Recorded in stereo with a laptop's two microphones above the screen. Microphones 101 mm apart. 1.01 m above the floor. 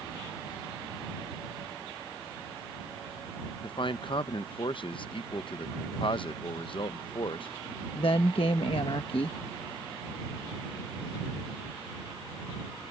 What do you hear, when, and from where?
3.6 s a man speaking: 55° left (ahead or behind)
8.0 s a woman speaking: 60° left (ahead or behind)